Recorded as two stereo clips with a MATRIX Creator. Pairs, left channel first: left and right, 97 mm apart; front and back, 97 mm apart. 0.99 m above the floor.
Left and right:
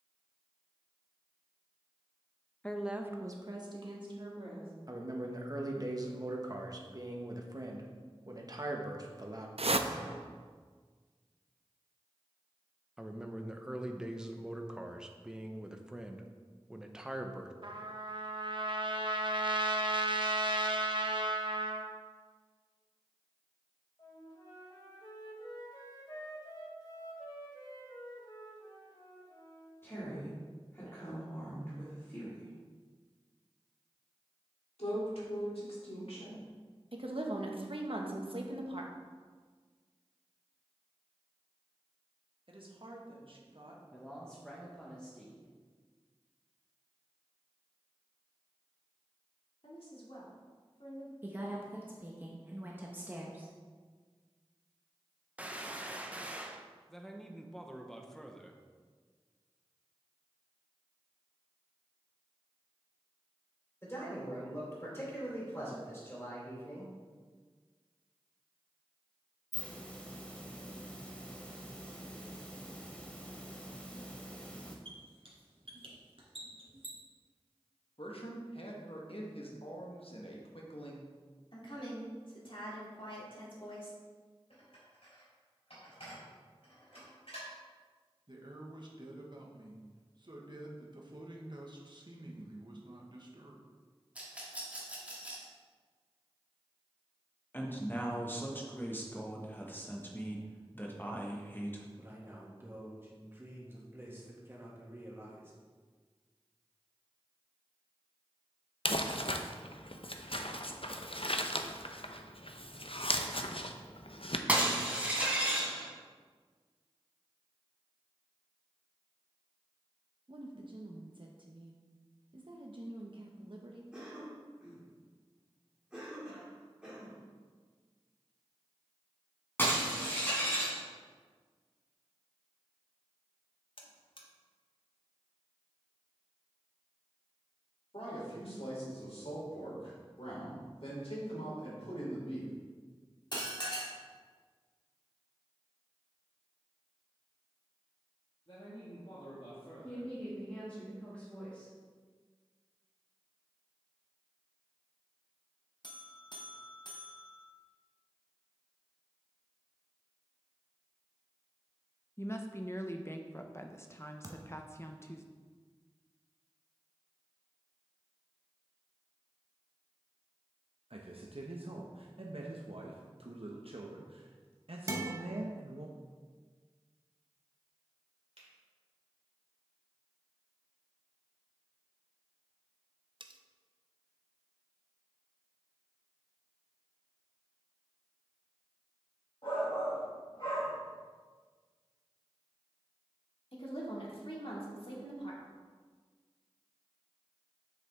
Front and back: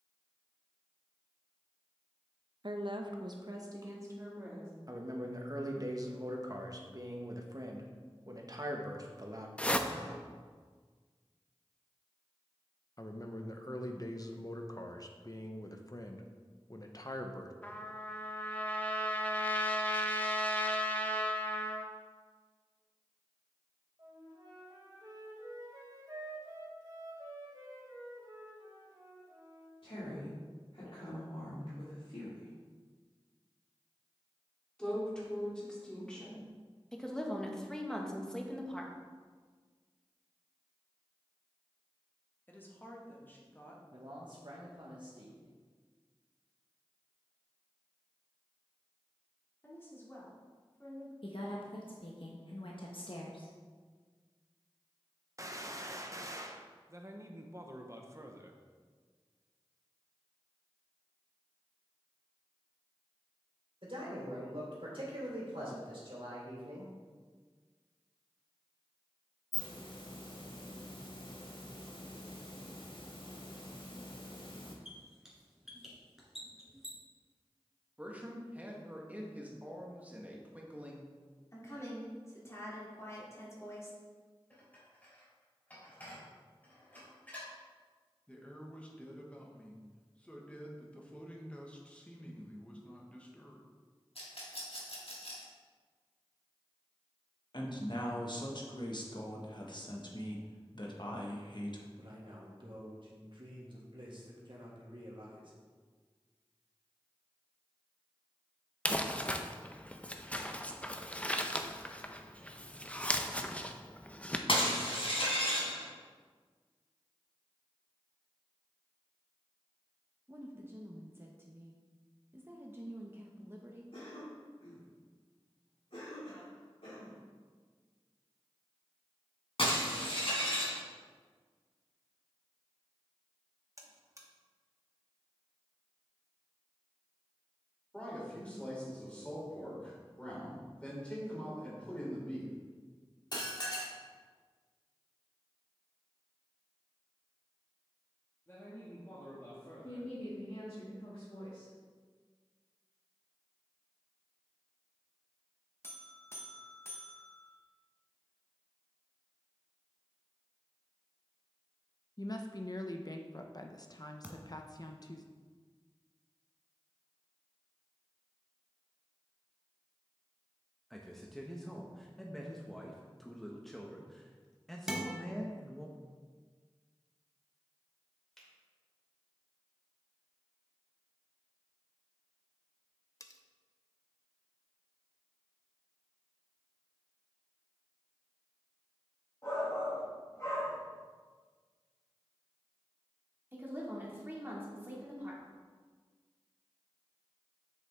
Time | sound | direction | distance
2.6 | a woman speaking | 165° left | 0.6 m
4.9 | a man speaking | 135° right | 1.0 m
9.6 | a whoosh | 75° right | 0.5 m
13.0 | a man speaking | 10° right | 0.6 m
17.6 | a trumpet | 70° right | 0.7 m
24.0 | a flute | 130° left | 2 m
29.8 | a woman speaking | 25° left | 2.5 m
34.8 | a woman speaking | 80° left | 2.5 m
36.9 | a woman speaking | 80° right | 1.1 m
42.5 | a woman speaking | 70° right | 1.4 m
43.9 | a man speaking | 170° left | 1.0 m
49.6 | a woman speaking | 65° left | 2 m
51.2 | a woman speaking | 20° right | 0.9 m
55.4 | a gunshot | 155° right | 0.6 m
56.9 | a man speaking | 170° left | 0.7 m
63.8 | a man speaking | 155° left | 3 m
69.5 | a hiss | 15° left | 1.2 m
74.8 | a squeak | 95° right | 2 m
78.0 | a man speaking | 105° left | 1.1 m
81.5 | a woman speaking | 60° left | 2.5 m
84.5 | dishes clattering | 70° left | 3.5 m
88.3 | a man speaking | 75° right | 1.2 m
94.2 | a rattle | 15° right | 1.7 m
97.5 | a woman speaking | 25° left | 1.3 m
102.0 | a man speaking | 155° right | 1.8 m
108.8 | crumpling | 75° left | 0.5 m
114.5 | breaking glass | 15° right | 2 m
120.3 | a woman speaking | 115° right | 0.7 m
123.9 | a cough | 10° right | 2 m
129.6 | breaking glass | 20° left | 3.5 m
133.8 | a buzzer | 120° left | 1.0 m
137.9 | a man speaking | 75° left | 3 m
143.3 | dishes clattering | 45° left | 1.8 m
148.5 | a man speaking | 60° left | 1.6 m
149.8 | a woman speaking | 15° left | 1.8 m
155.8 | a buzzer | 60° left | 1.1 m
162.2 | a woman speaking | 35° left | 0.5 m
164.2 | a thud | 115° right | 1.1 m
170.9 | a man speaking | 85° right | 0.7 m
174.9 | a guitar | 105° right | 0.9 m
178.4 | a finger snap | 85° right | 2.5 m
183.2 | cutlery clinking | 55° right | 0.5 m
189.4 | a shout | 55° left | 1.7 m
193.5 | a woman speaking | 115° left | 1.9 m